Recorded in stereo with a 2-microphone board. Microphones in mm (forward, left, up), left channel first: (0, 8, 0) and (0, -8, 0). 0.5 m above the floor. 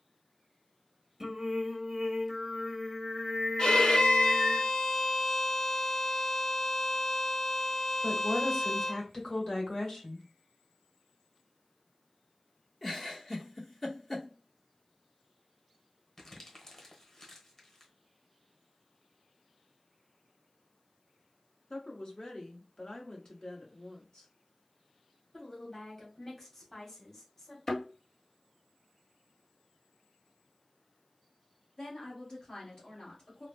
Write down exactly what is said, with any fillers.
But what a syntactical digression. Supper was ready, but I went to bed at once. Put a little bag of mixed spices. So then I will decline it or not.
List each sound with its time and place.
1.2 s singing: 25° right (ahead or behind), 0.9 m
3.6 s a violin: 75° left (ahead or behind), 0.6 m
8.0 s a woman speaking: 45° left (ahead or behind), 2 m
12.8 s a giggle: 20° left (ahead or behind), 1.0 m
16.2 s crumpling: 35° left (ahead or behind), 1.1 m
21.7 s a woman speaking: 55° left (ahead or behind), 1.1 m
25.3 s a woman speaking: 20° left (ahead or behind), 1.4 m
27.7 s a thud: 30° left (ahead or behind), 1.1 m
31.8 s a woman speaking: 55° left (ahead or behind), 1.6 m